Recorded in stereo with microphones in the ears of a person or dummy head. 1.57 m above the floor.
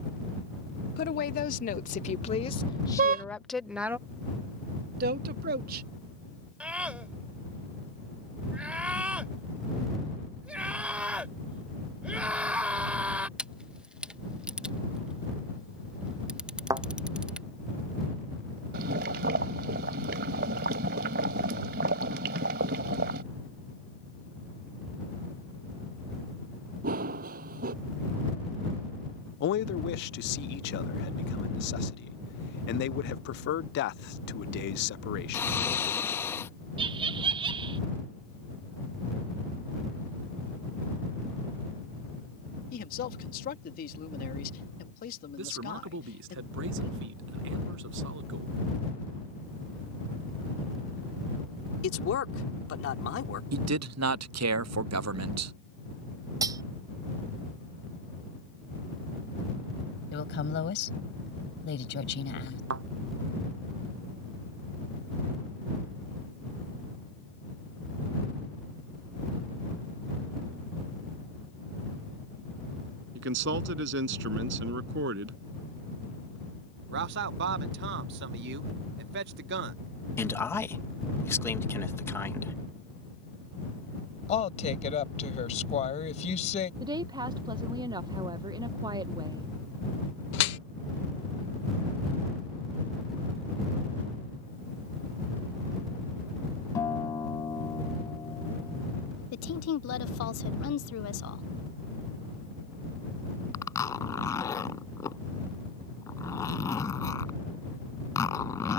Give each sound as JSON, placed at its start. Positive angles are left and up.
{"t": 1.0, "sound": "a woman speaking", "side_deg": 55}
{"t": 3.0, "sound": "a car horn", "side_deg": -50}
{"t": 5.0, "sound": "a woman speaking", "side_deg": -50}
{"t": 6.6, "sound": "a scream", "side_deg": -5}
{"t": 13.4, "sound": "a camera shutter", "side_deg": -5}
{"t": 16.7, "sound": "a thud", "side_deg": -15}
{"t": 18.7, "sound": "boiling", "side_deg": -50}
{"t": 26.8, "sound": "running footsteps", "side_deg": -40}
{"t": 29.4, "sound": "a man speaking", "side_deg": 60}
{"t": 35.3, "sound": "snoring", "side_deg": 15}
{"t": 36.8, "sound": "laughter", "side_deg": -25}
{"t": 42.7, "sound": "a man speaking", "side_deg": 50}
{"t": 45.4, "sound": "a man speaking", "side_deg": -70}
{"t": 51.8, "sound": "a man speaking", "side_deg": 75}
{"t": 53.5, "sound": "a man speaking", "side_deg": -80}
{"t": 56.4, "sound": "cutlery clinking", "side_deg": -20}
{"t": 60.1, "sound": "a woman speaking", "side_deg": 65}
{"t": 62.7, "sound": "a thud", "side_deg": -70}
{"t": 73.2, "sound": "a man speaking", "side_deg": -65}
{"t": 76.9, "sound": "a man speaking", "side_deg": -60}
{"t": 80.2, "sound": "a man speaking", "side_deg": 15}
{"t": 84.3, "sound": "a woman speaking", "side_deg": 40}
{"t": 86.8, "sound": "a woman speaking", "side_deg": -25}
{"t": 90.3, "sound": "dripping", "side_deg": 65}
{"t": 96.8, "sound": "a guitar", "side_deg": 20}
{"t": 99.3, "sound": "a woman speaking", "side_deg": 85}
{"t": 103.5, "sound": "a zipper", "side_deg": 20}